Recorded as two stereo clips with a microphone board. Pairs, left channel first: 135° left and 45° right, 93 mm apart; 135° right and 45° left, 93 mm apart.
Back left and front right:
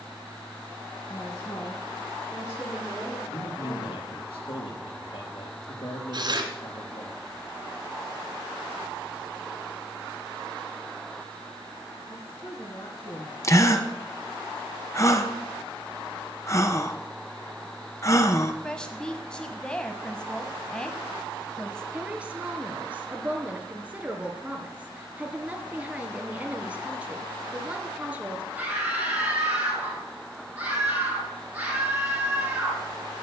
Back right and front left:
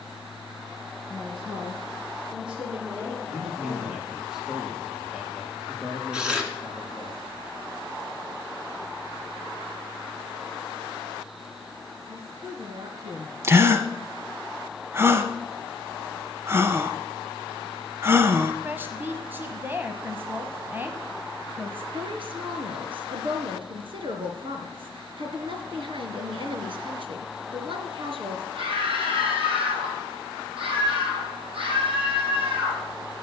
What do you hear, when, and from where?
1.1 s a woman speaking: 115° left, 2.5 m; by 4.1 s 60° left, 6 m
3.3 s a man speaking: 130° left, 4 m
6.1 s tearing paper: 35° right, 2.5 m
12.1 s a woman speaking: 90° left, 2.5 m
13.4 s a gasp: 95° left, 1.2 m
18.6 s a woman speaking: 70° left, 1.0 m
21.9 s a woman speaking: 30° left, 2.5 m
28.6 s a scream: 30° left, 6 m